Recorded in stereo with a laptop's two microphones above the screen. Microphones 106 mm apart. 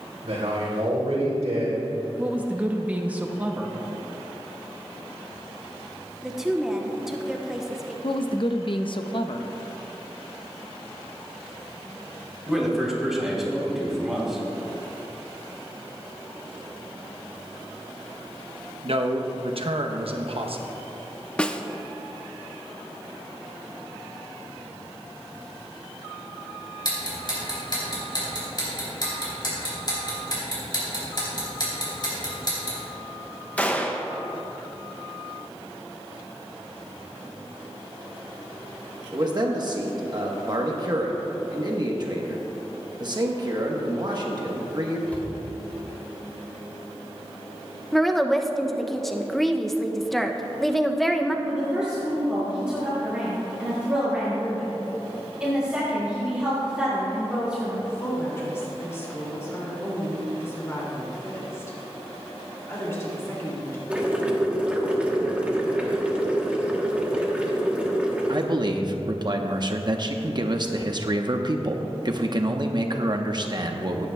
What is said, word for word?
then I am already dead. What was the good of being so clever? The two men took their places. What was the good of being so clever? You were the first person I had spoken to for months. No return is impossible. It was then the seat of Barney Curran, an Indian trader, the same Curran in Washington for years. Marilla whisked into the kitchen, grievously disturbed, leaving a very much... In the first spoonful, he took up the ring, and a thrill ran through him. In the second, he beheld the feather and rose from it. The full mattress of this school was not only his arrival at the first. Others took the second. I believe, replied Mercer, that she can give us the history of her people, if we can only make her understand what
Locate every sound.
0.2 s a man speaking: 65° right (ahead or behind), 2.5 m
2.2 s a woman speaking: 15° right (ahead or behind), 0.6 m
6.2 s a woman speaking: 5° right (ahead or behind), 0.7 m
8.0 s a woman speaking: 50° left (ahead or behind), 0.7 m
12.5 s a man speaking: 5° right (ahead or behind), 3.5 m
18.8 s a man speaking: 60° right (ahead or behind), 0.8 m
21.4 s a snare drum: 10° left (ahead or behind), 0.5 m
26.9 s ticking: 45° left (ahead or behind), 3 m
33.6 s a gunshot: 15° left (ahead or behind), 0.6 m
39.1 s a man speaking: 40° right (ahead or behind), 1.1 m
45.1 s a cupboard door: 15° left (ahead or behind), 3.5 m
47.9 s a woman speaking: centre (ahead or behind), 0.5 m
51.5 s a woman speaking: 10° right (ahead or behind), 2.5 m
57.9 s a woman speaking: 25° left (ahead or behind), 2.5 m
63.9 s boiling: 10° right (ahead or behind), 0.9 m
68.3 s a man speaking: 45° right (ahead or behind), 0.9 m